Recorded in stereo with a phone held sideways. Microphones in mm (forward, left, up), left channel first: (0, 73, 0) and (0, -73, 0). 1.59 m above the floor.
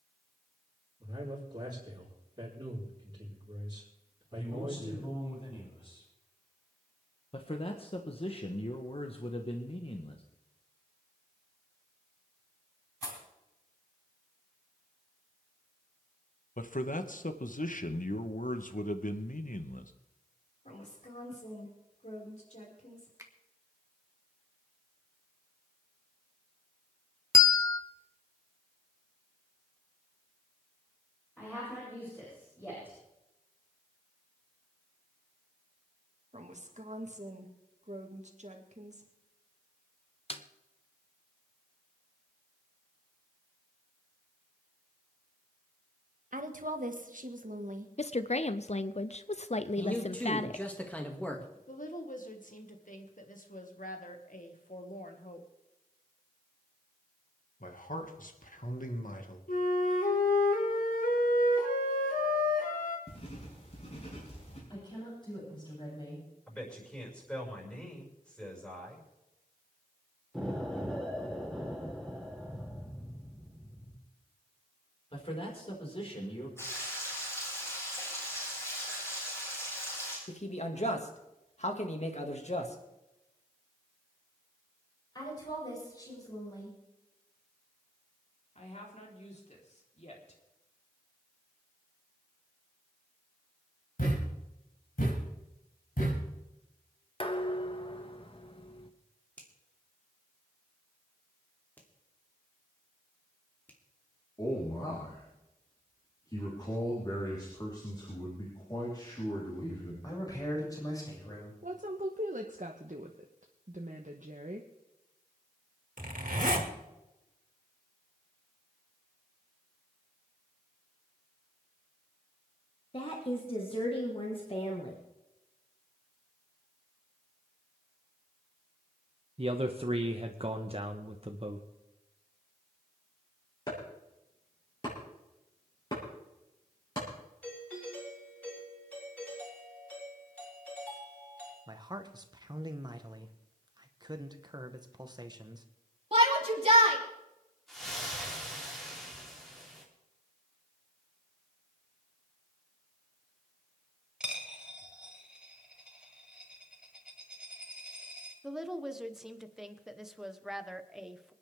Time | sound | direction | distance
1.0 | a man speaking | 35° right (ahead or behind) | 5 m
4.3 | a man speaking | 40° left (ahead or behind) | 7.5 m
7.3 | a man speaking | 40° left (ahead or behind) | 1.1 m
13.0 | a pop | 25° left (ahead or behind) | 3.5 m
16.6 | a man speaking | 65° left (ahead or behind) | 1.1 m
20.6 | a woman speaking | 55° left (ahead or behind) | 5 m
23.2 | a finger snap | 20° right (ahead or behind) | 1.5 m
27.3 | a bell | 20° left (ahead or behind) | 1.0 m
31.4 | a woman speaking | 15° left (ahead or behind) | 7.5 m
36.3 | a woman speaking | 55° right (ahead or behind) | 1.8 m
40.3 | a snare drum | 40° left (ahead or behind) | 0.8 m
46.3 | a woman speaking | 65° right (ahead or behind) | 1.5 m
48.0 | a woman speaking | 50° left (ahead or behind) | 0.5 m
49.8 | a man speaking | 10° left (ahead or behind) | 2 m
51.7 | a woman speaking | 65° left (ahead or behind) | 1.9 m
57.6 | a man speaking | 65° left (ahead or behind) | 1.9 m
59.5 | a flute | 70° left (ahead or behind) | 2.5 m
63.1 | writing | 45° left (ahead or behind) | 6 m
64.7 | a woman speaking | 30° left (ahead or behind) | 8.5 m
66.5 | a man speaking | 10° left (ahead or behind) | 6 m
70.3 | an explosion | centre (ahead or behind) | 4 m
75.1 | a man speaking | 40° left (ahead or behind) | 5 m
76.6 | frying | 15° left (ahead or behind) | 7 m
80.3 | a man speaking | 50° left (ahead or behind) | 2 m
85.2 | a woman speaking | 25° left (ahead or behind) | 8 m
88.5 | a woman speaking | 50° left (ahead or behind) | 3.5 m
94.0 | a thud | 75° left (ahead or behind) | 4.5 m
97.2 | dishes clattering | 40° left (ahead or behind) | 1.1 m
99.4 | a finger snap | 10° left (ahead or behind) | 2.5 m
104.4 | a man speaking | 30° left (ahead or behind) | 4 m
110.0 | a man speaking | 25° left (ahead or behind) | 6.5 m
111.6 | a woman speaking | 60° right (ahead or behind) | 1.1 m
116.0 | a zipper | 70° right (ahead or behind) | 2.5 m
122.9 | a woman speaking | 40° left (ahead or behind) | 1.7 m
129.4 | a man speaking | 40° right (ahead or behind) | 1.0 m
133.7 | chopping | 30° left (ahead or behind) | 6.5 m
137.4 | a doorbell | 10° left (ahead or behind) | 7 m
141.7 | a man speaking | 30° right (ahead or behind) | 1.3 m
146.1 | a shout | 40° right (ahead or behind) | 3 m
147.7 | a splash | 5° left (ahead or behind) | 3.5 m
154.2 | a dropped coin | 5° right (ahead or behind) | 2 m
158.4 | a woman speaking | 5° right (ahead or behind) | 1.1 m